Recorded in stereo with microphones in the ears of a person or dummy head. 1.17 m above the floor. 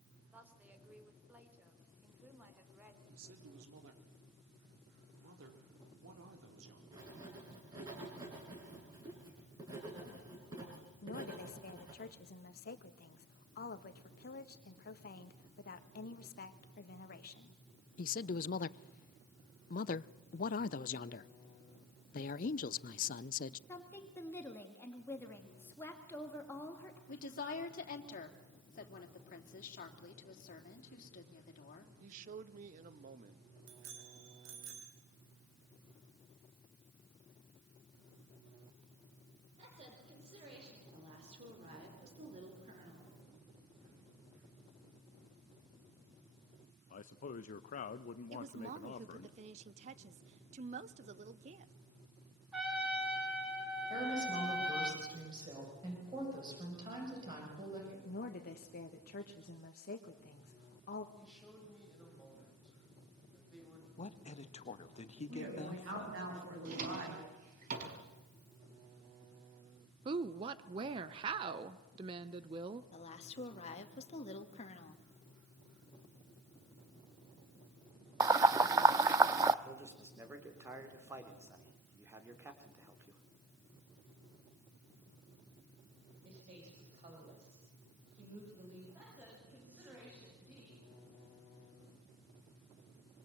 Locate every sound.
0.3 s a woman speaking: 10° right (ahead or behind), 3 m
3.1 s a man speaking: 80° right, 4 m
6.9 s writing: 25° right (ahead or behind), 6.5 m
11.0 s a woman speaking: 55° left (ahead or behind), 1.5 m
18.0 s a man speaking: 35° left (ahead or behind), 0.5 m
23.7 s a woman speaking: 15° left (ahead or behind), 1.7 m
27.1 s a woman speaking: 50° left (ahead or behind), 3 m
32.0 s a man speaking: 45° right (ahead or behind), 1.3 m
33.7 s a bicycle bell: 85° right, 4 m
39.6 s a woman speaking: 35° right (ahead or behind), 5 m
40.9 s a woman speaking: 35° right (ahead or behind), 4.5 m
46.9 s a man speaking: 45° left (ahead or behind), 0.7 m
48.3 s a woman speaking: 35° right (ahead or behind), 0.7 m
52.5 s a trumpet: 5° right (ahead or behind), 4.5 m
53.9 s a woman speaking: 25° right (ahead or behind), 6.5 m
58.0 s a woman speaking: 50° left (ahead or behind), 1.6 m
61.1 s a man speaking: centre (ahead or behind), 8 m
64.0 s a man speaking: 40° left (ahead or behind), 1.5 m
65.3 s a woman speaking: 80° right, 10 m
66.7 s a drawer: 50° right (ahead or behind), 3.5 m
70.0 s a woman speaking: 30° right (ahead or behind), 0.6 m
72.9 s a woman speaking: 40° left (ahead or behind), 2 m
78.2 s boiling: 20° right (ahead or behind), 0.8 m
79.7 s a man speaking: 15° right (ahead or behind), 3 m
86.2 s a woman speaking: 35° right (ahead or behind), 5 m
88.9 s a woman speaking: 10° right (ahead or behind), 8.5 m